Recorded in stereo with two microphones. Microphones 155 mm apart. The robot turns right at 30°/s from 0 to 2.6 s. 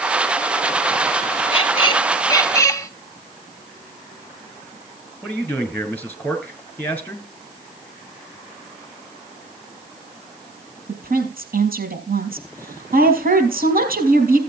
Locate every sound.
1.5 s a squeak: 115° left, 0.7 m; by 2.9 s 145° left, 0.7 m
5.2 s a man speaking: 10° left (ahead or behind), 2.5 m
10.9 s a woman speaking: 75° right (ahead or behind), 4 m